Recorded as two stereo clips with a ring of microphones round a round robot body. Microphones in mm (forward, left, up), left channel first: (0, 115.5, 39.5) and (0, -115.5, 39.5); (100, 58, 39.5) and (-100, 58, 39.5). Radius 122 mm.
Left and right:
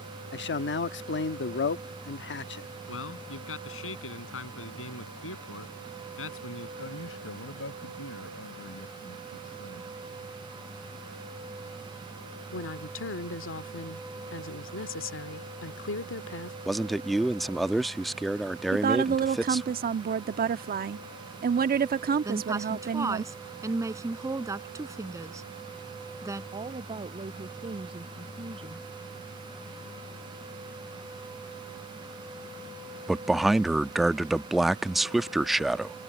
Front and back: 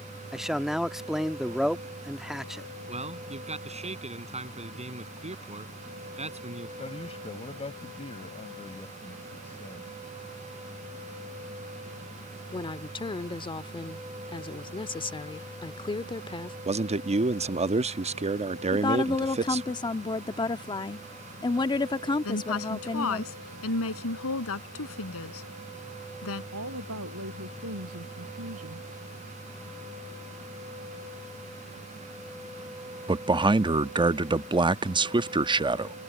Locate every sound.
0.3 s a man speaking: 90° left
2.9 s a man speaking: 125° left
6.8 s a man speaking: 60° left
12.5 s a woman speaking: 65° left
16.6 s a man speaking: straight behind
18.7 s a woman speaking: 60° right
22.2 s a woman speaking: 15° right
26.5 s a woman speaking: 160° right
33.1 s a man speaking: straight behind